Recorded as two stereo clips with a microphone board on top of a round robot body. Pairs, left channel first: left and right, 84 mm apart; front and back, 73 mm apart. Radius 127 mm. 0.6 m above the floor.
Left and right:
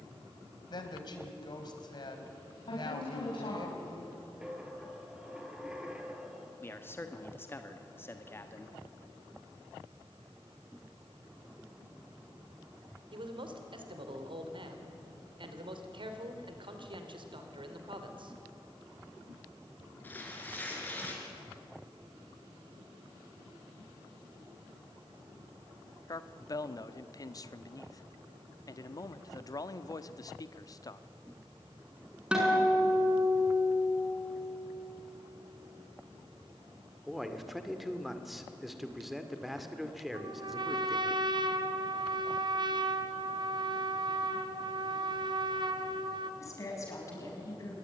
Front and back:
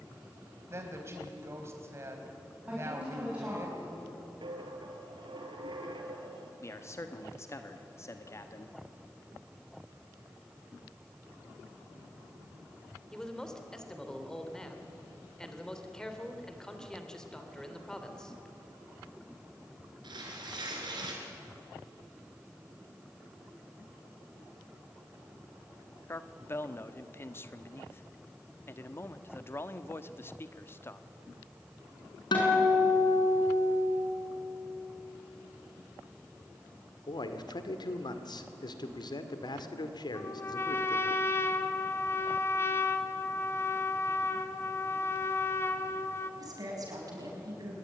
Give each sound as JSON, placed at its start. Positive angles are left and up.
{"t": 0.7, "sound": "a woman speaking", "azimuth_deg": 125, "distance_m": 4.0}
{"t": 2.7, "sound": "a woman speaking", "azimuth_deg": 110, "distance_m": 6.0}
{"t": 4.4, "sound": "a dropped coin", "azimuth_deg": -170, "distance_m": 2.5}
{"t": 6.6, "sound": "a man speaking", "azimuth_deg": 35, "distance_m": 1.6}
{"t": 13.1, "sound": "a man speaking", "azimuth_deg": -80, "distance_m": 3.0}
{"t": 20.0, "sound": "tearing paper", "azimuth_deg": 160, "distance_m": 5.0}
{"t": 26.1, "sound": "a man speaking", "azimuth_deg": 55, "distance_m": 1.3}
{"t": 32.3, "sound": "a guitar", "azimuth_deg": -10, "distance_m": 7.0}
{"t": 37.1, "sound": "a man speaking", "azimuth_deg": 0, "distance_m": 2.0}
{"t": 40.1, "sound": "a trumpet", "azimuth_deg": -55, "distance_m": 1.7}
{"t": 46.4, "sound": "a woman speaking", "azimuth_deg": 145, "distance_m": 7.0}